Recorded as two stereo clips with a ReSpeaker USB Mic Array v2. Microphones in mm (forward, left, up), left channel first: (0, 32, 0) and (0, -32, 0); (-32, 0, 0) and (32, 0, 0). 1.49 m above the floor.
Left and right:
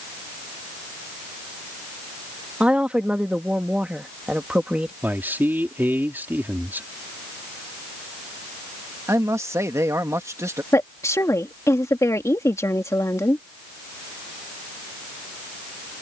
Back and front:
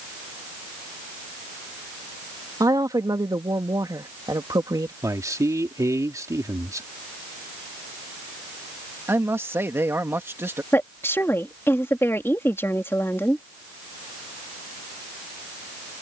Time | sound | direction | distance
2.6 | a woman speaking | 15° right | ?
5.0 | a man speaking | 30° right | ?
9.1 | a man speaking | 50° right | ?
10.7 | a woman speaking | 130° left | ?